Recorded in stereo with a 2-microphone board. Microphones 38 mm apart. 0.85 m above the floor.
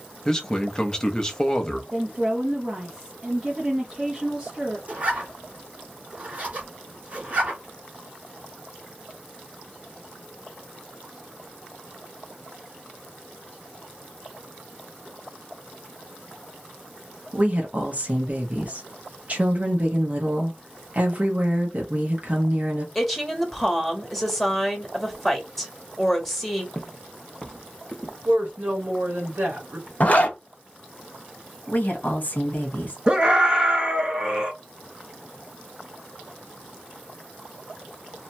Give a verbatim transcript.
His claim comes to his father. Then throw in the rice and give it an occasional stir. We had all seen babies, children big and little, everywhere that we had come near enough. Itching in the palm is a sign of a fight or of seeing. Worth no more than that. We had all seen babies.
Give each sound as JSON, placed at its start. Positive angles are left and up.
{"t": 0.2, "sound": "a man speaking", "side_deg": 15, "distance_m": 0.7}
{"t": 1.9, "sound": "a woman speaking", "side_deg": -20, "distance_m": 0.7}
{"t": 4.9, "sound": "a zipper", "side_deg": -35, "distance_m": 1.5}
{"t": 17.3, "sound": "a woman speaking", "side_deg": -35, "distance_m": 0.7}
{"t": 22.9, "sound": "a woman speaking", "side_deg": 10, "distance_m": 1.2}
{"t": 26.8, "sound": "footsteps", "side_deg": 20, "distance_m": 0.9}
{"t": 28.2, "sound": "a woman speaking", "side_deg": -60, "distance_m": 1.4}
{"t": 30.0, "sound": "a zipper", "side_deg": 45, "distance_m": 0.6}
{"t": 31.7, "sound": "a woman speaking", "side_deg": 50, "distance_m": 1.1}
{"t": 33.1, "sound": "a scream", "side_deg": -20, "distance_m": 1.0}